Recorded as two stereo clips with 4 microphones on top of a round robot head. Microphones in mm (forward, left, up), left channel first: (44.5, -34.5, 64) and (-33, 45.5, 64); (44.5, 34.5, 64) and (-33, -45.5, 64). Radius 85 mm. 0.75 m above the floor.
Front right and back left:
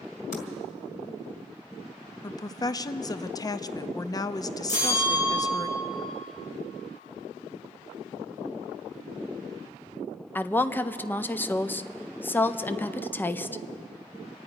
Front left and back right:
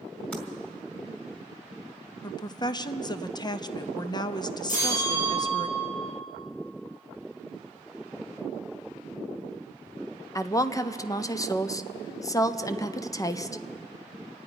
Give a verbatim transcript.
Her professions of attachment were now as disgusting as her... Add one cup of tomato sauce, salt and pepper to taste.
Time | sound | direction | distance
0.3 | typing on a keyboard | 35° right | 2 m
2.2 | a woman speaking | straight ahead | 0.6 m
4.7 | a bell | 60° left | 5 m
10.3 | a woman speaking | 15° left | 0.6 m